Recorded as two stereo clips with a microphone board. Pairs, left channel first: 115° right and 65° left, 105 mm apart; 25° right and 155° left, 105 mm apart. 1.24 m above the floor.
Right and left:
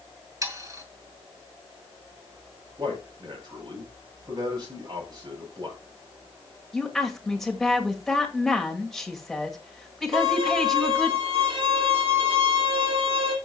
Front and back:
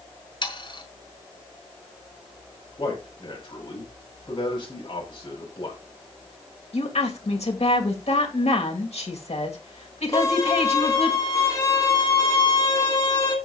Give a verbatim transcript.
White, naturally, for that is the opposite of black. You asked me to bear with that man, she said, because he paid you a good...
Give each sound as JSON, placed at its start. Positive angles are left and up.
{"t": 0.4, "sound": "sawing", "azimuth_deg": 15, "distance_m": 2.5}
{"t": 2.8, "sound": "a man speaking", "azimuth_deg": 20, "distance_m": 8.5}
{"t": 6.7, "sound": "a woman speaking", "azimuth_deg": -25, "distance_m": 2.5}
{"t": 10.1, "sound": "a violin", "azimuth_deg": 35, "distance_m": 2.5}